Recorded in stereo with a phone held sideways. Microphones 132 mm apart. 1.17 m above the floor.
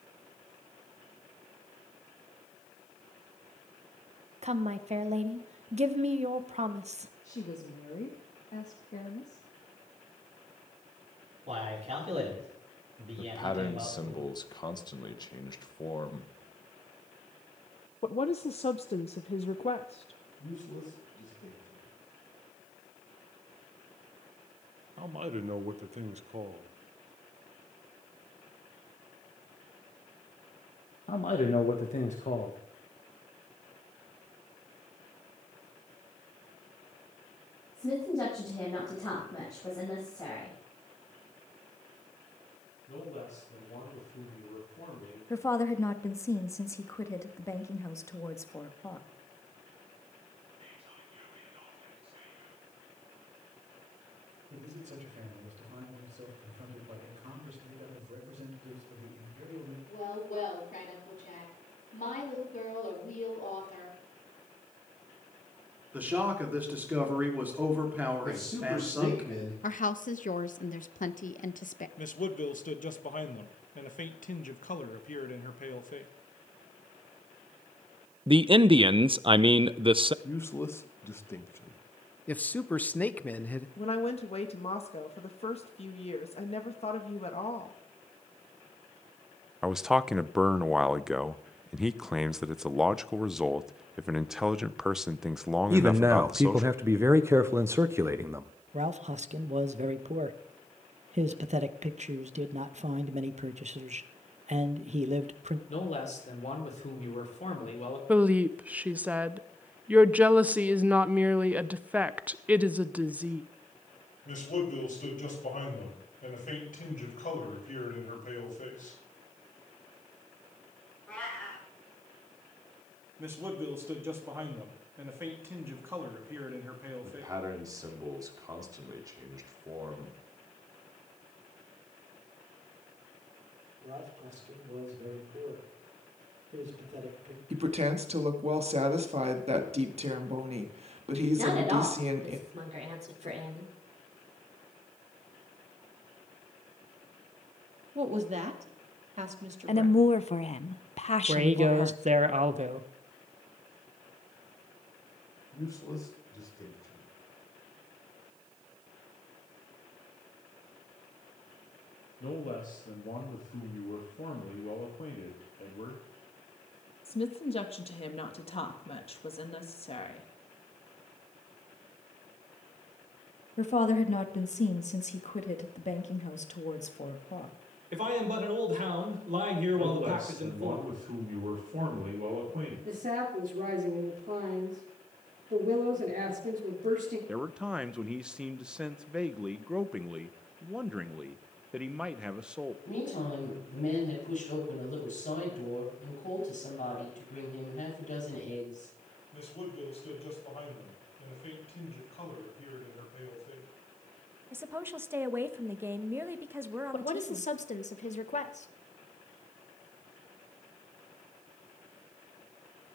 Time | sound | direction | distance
4.4 | a woman speaking | 60° right (ahead or behind) | 1.1 m
7.2 | a woman speaking | 65° left (ahead or behind) | 1.7 m
11.5 | a man speaking | 55° right (ahead or behind) | 7.5 m
13.2 | a man speaking | 30° left (ahead or behind) | 1.3 m
18.0 | a woman speaking | 50° left (ahead or behind) | 0.6 m
20.4 | a man speaking | 75° left (ahead or behind) | 10 m
25.0 | a man speaking | 60° right (ahead or behind) | 1.1 m
31.1 | a man speaking | 65° left (ahead or behind) | 1.5 m
37.8 | a woman speaking | 25° left (ahead or behind) | 6.5 m
42.9 | a man speaking | 60° left (ahead or behind) | 9.5 m
45.3 | a woman speaking | 20° left (ahead or behind) | 1.3 m
50.6 | whispering | 50° right (ahead or behind) | 7.5 m
54.5 | a man speaking | 65° right (ahead or behind) | 6 m
59.9 | a woman speaking | 90° left | 8 m
65.9 | a man speaking | 15° right (ahead or behind) | 3 m
68.2 | a man speaking | 25° left (ahead or behind) | 6 m
69.6 | a woman speaking | 80° left | 0.8 m
72.0 | a man speaking | 80° left | 1.3 m
78.3 | a man speaking | 40° right (ahead or behind) | 0.5 m
80.2 | a man speaking | 20° left (ahead or behind) | 1.1 m
82.3 | a man speaking | 10° left (ahead or behind) | 0.6 m
83.8 | a woman speaking | 50° left (ahead or behind) | 1.5 m
89.6 | a man speaking | 5° right (ahead or behind) | 0.6 m
95.7 | a man speaking | 20° right (ahead or behind) | 0.6 m
98.7 | a man speaking | 60° right (ahead or behind) | 0.8 m
105.7 | a man speaking | 60° left (ahead or behind) | 3.5 m
108.1 | a woman speaking | 10° right (ahead or behind) | 0.6 m
114.2 | a man speaking | 85° left | 6.5 m
121.1 | a cat meowing | 10° left (ahead or behind) | 7 m
123.2 | a man speaking | 20° right (ahead or behind) | 2.5 m
127.0 | a man speaking | 25° right (ahead or behind) | 2.5 m
133.8 | a man speaking | 65° right (ahead or behind) | 5 m
137.5 | a woman speaking | 55° right (ahead or behind) | 1.8 m
141.4 | a woman speaking | 55° right (ahead or behind) | 3 m
147.9 | a woman speaking | 60° right (ahead or behind) | 2 m
149.7 | a woman speaking | 55° left (ahead or behind) | 0.7 m
151.3 | a man speaking | 60° right (ahead or behind) | 0.9 m
155.5 | a man speaking | 25° left (ahead or behind) | 4 m
162.2 | a man speaking | 75° left (ahead or behind) | 2.5 m
167.1 | a woman speaking | 50° left (ahead or behind) | 1.9 m
173.6 | a woman speaking | 65° left (ahead or behind) | 1.8 m
177.9 | a man speaking | 80° right | 4 m
179.8 | a man speaking | 75° right (ahead or behind) | 4 m
182.8 | a woman speaking | 90° right | 2.5 m
187.3 | a man speaking | 5° right (ahead or behind) | 0.8 m
192.8 | a woman speaking | 75° left (ahead or behind) | 9 m
199.3 | a man speaking | 50° left (ahead or behind) | 8.5 m
204.5 | a woman speaking | 15° right (ahead or behind) | 0.9 m
206.9 | a woman speaking | 65° left (ahead or behind) | 1.3 m